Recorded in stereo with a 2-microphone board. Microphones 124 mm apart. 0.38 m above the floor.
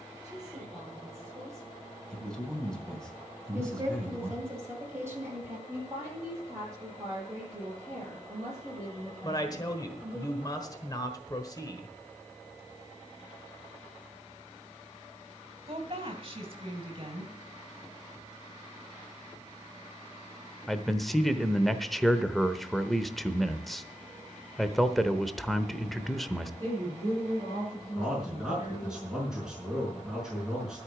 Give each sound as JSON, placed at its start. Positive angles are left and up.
{"t": 0.2, "sound": "a woman speaking", "side_deg": -30, "distance_m": 7.0}
{"t": 2.1, "sound": "a man speaking", "side_deg": 5, "distance_m": 3.0}
{"t": 3.5, "sound": "a woman speaking", "side_deg": -20, "distance_m": 2.5}
{"t": 5.7, "sound": "a woman speaking", "side_deg": -20, "distance_m": 9.0}
{"t": 9.2, "sound": "a woman speaking", "side_deg": 30, "distance_m": 1.1}
{"t": 15.7, "sound": "a woman speaking", "side_deg": -45, "distance_m": 2.5}
{"t": 20.7, "sound": "a man speaking", "side_deg": 0, "distance_m": 0.9}
{"t": 26.6, "sound": "a woman speaking", "side_deg": -30, "distance_m": 7.0}
{"t": 27.9, "sound": "a man speaking", "side_deg": -5, "distance_m": 5.0}